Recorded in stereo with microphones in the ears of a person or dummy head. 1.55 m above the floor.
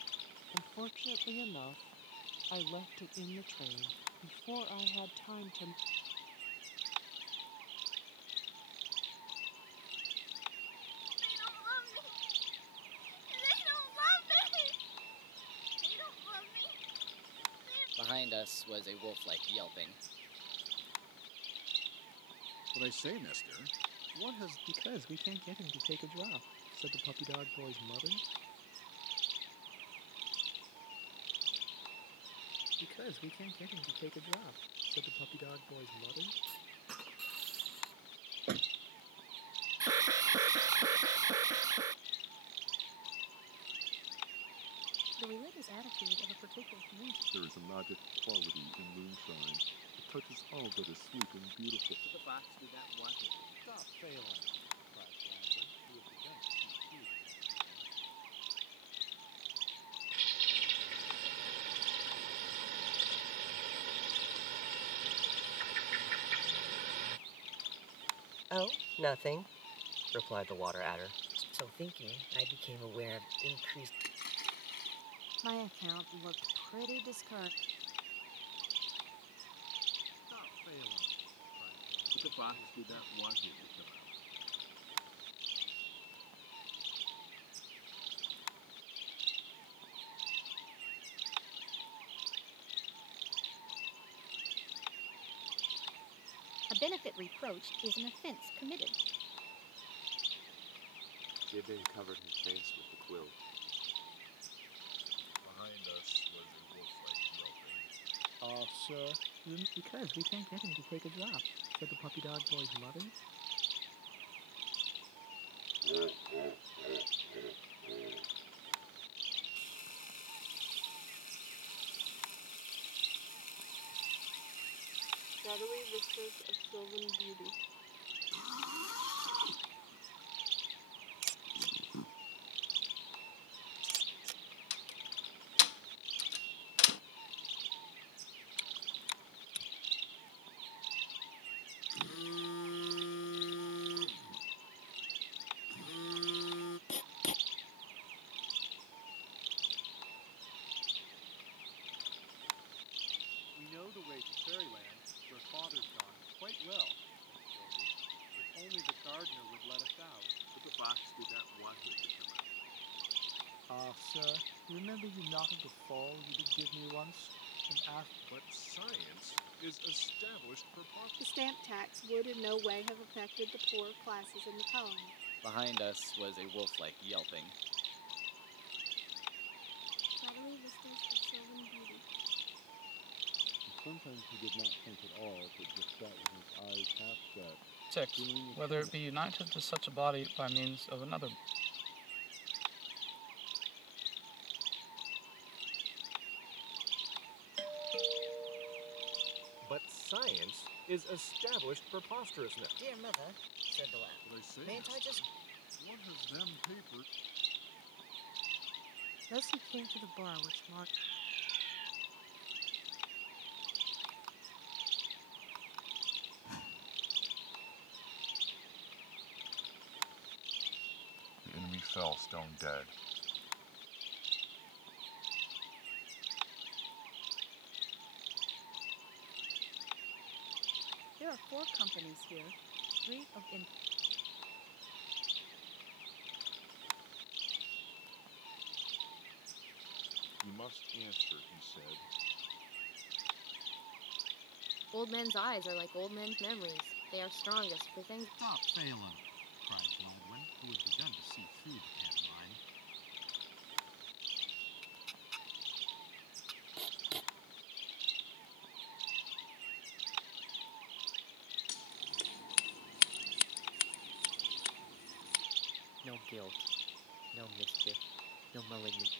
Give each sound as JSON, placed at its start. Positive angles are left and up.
{"t": 0.5, "sound": "a woman speaking", "side_deg": 35}
{"t": 11.2, "sound": "crying", "side_deg": 15}
{"t": 18.0, "sound": "a man speaking", "side_deg": -20}
{"t": 22.8, "sound": "a man speaking", "side_deg": -60}
{"t": 24.7, "sound": "a man speaking", "side_deg": -40}
{"t": 32.8, "sound": "a man speaking", "side_deg": 45}
{"t": 36.5, "sound": "a clunk", "side_deg": 0}
{"t": 38.5, "sound": "a door slam", "side_deg": -55}
{"t": 39.8, "sound": "an alarm", "side_deg": -25}
{"t": 45.2, "sound": "a woman speaking", "side_deg": -30}
{"t": 47.3, "sound": "a man speaking", "side_deg": -75}
{"t": 52.0, "sound": "a man speaking", "side_deg": 50}
{"t": 53.6, "sound": "a man speaking", "side_deg": 40}
{"t": 60.1, "sound": "a bird", "side_deg": -45}
{"t": 68.5, "sound": "a man speaking", "side_deg": 10}
{"t": 71.5, "sound": "a man speaking", "side_deg": -10}
{"t": 74.0, "sound": "a splash", "side_deg": 55}
{"t": 75.4, "sound": "a woman speaking", "side_deg": -80}
{"t": 80.3, "sound": "a man speaking", "side_deg": 80}
{"t": 82.1, "sound": "a man speaking", "side_deg": 85}
{"t": 96.7, "sound": "a woman speaking", "side_deg": 10}
{"t": 101.5, "sound": "a man speaking", "side_deg": -75}
{"t": 105.4, "sound": "a man speaking", "side_deg": 65}
{"t": 108.4, "sound": "a man speaking", "side_deg": -45}
{"t": 109.8, "sound": "a man speaking", "side_deg": -10}
{"t": 113.0, "sound": "a snare drum", "side_deg": 20}
{"t": 115.8, "sound": "laughter", "side_deg": -65}
{"t": 119.6, "sound": "frying", "side_deg": 40}
{"t": 125.4, "sound": "a woman speaking", "side_deg": 5}
{"t": 128.3, "sound": "a zipper", "side_deg": 80}
{"t": 131.2, "sound": "a camera shutter", "side_deg": -60}
{"t": 134.7, "sound": "a door slam", "side_deg": 65}
{"t": 138.6, "sound": "chewing", "side_deg": 35}
{"t": 141.9, "sound": "a phone buzzing", "side_deg": 70}
{"t": 146.9, "sound": "writing", "side_deg": 35}
{"t": 153.6, "sound": "a man speaking", "side_deg": -10}
{"t": 160.6, "sound": "a man speaking", "side_deg": 80}
{"t": 163.7, "sound": "a man speaking", "side_deg": -65}
{"t": 168.2, "sound": "a man speaking", "side_deg": 60}
{"t": 171.2, "sound": "a woman speaking", "side_deg": -60}
{"t": 175.4, "sound": "a man speaking", "side_deg": -35}
{"t": 180.2, "sound": "a woman speaking", "side_deg": 65}
{"t": 183.7, "sound": "a man speaking", "side_deg": 30}
{"t": 187.9, "sound": "a man speaking", "side_deg": 0}
{"t": 197.6, "sound": "a doorbell", "side_deg": -10}
{"t": 199.6, "sound": "a man speaking", "side_deg": -40}
{"t": 202.8, "sound": "a man speaking", "side_deg": -50}
{"t": 204.2, "sound": "a man speaking", "side_deg": 75}
{"t": 209.3, "sound": "a woman speaking", "side_deg": -65}
{"t": 211.0, "sound": "a fire alarm", "side_deg": -35}
{"t": 214.1, "sound": "an alarm clock", "side_deg": -80}
{"t": 216.4, "sound": "a whoosh", "side_deg": 80}
{"t": 221.4, "sound": "a man speaking", "side_deg": 15}
{"t": 231.2, "sound": "a woman speaking", "side_deg": -40}
{"t": 240.4, "sound": "a man speaking", "side_deg": 30}
{"t": 244.9, "sound": "a woman speaking", "side_deg": 25}
{"t": 248.4, "sound": "a man speaking", "side_deg": 75}
{"t": 254.8, "sound": "tearing paper", "side_deg": -5}
{"t": 256.8, "sound": "writing", "side_deg": 5}
{"t": 261.7, "sound": "scissors", "side_deg": 55}
{"t": 266.0, "sound": "a man speaking", "side_deg": 0}